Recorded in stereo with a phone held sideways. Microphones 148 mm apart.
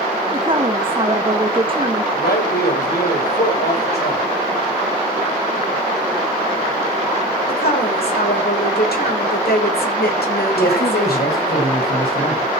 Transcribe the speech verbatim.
Economists, however, were determined. Right wheel was nearly a foot off the track. The colonists, however, were determined that they would submit to no taxation.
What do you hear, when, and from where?
0.3 s a woman speaking: 35° right (ahead or behind), 1.3 m
2.1 s a man speaking: 85° left, 7 m
7.5 s a woman speaking: 80° left, 5 m
10.6 s a man speaking: 85° left, 6.5 m